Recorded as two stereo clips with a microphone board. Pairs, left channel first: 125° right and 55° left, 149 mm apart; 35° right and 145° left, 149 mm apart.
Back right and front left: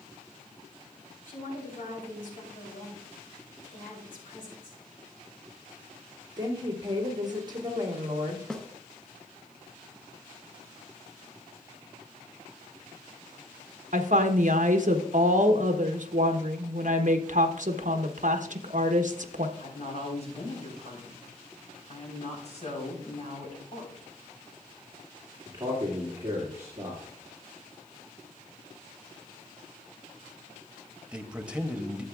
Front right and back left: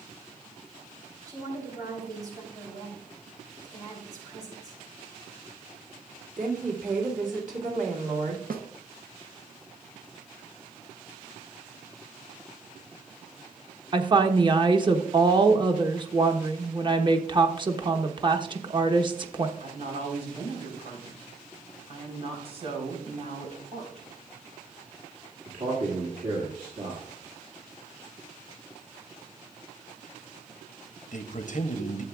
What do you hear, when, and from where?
1.3 s a woman speaking: 150° right, 3.5 m
6.4 s a woman speaking: 115° left, 2.5 m
8.5 s a snare drum: 150° left, 0.8 m
13.9 s a woman speaking: 90° left, 0.9 m
19.6 s a woman speaking: 165° right, 4 m
25.4 s a man speaking: 125° left, 2.5 m
31.1 s a man speaking: 25° right, 0.8 m